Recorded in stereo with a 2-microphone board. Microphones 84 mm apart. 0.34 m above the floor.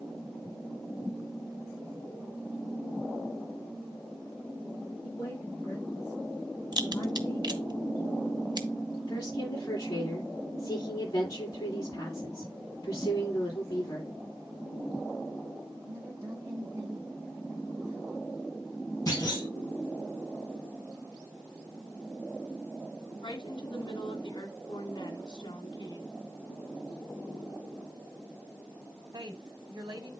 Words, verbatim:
Wait, first, I'm leaving. First came the fur trader, seeking adventure through these passes, pursuing the little beaver. Right into the middle of the earth-born men was John Cage. Faith, your lady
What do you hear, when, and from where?
5.0 s a woman speaking: 45° left (ahead or behind), 5.5 m; by 7.7 s 30° left (ahead or behind), 3.5 m
6.7 s a crack: 55° right (ahead or behind), 1.8 m
9.1 s a woman speaking: 55° left (ahead or behind), 7.5 m
15.8 s a woman speaking: 40° right (ahead or behind), 2 m
19.1 s a clunk: 45° left (ahead or behind), 3.5 m
23.2 s a woman speaking: 60° left (ahead or behind), 3 m
29.1 s a woman speaking: 55° right (ahead or behind), 2.5 m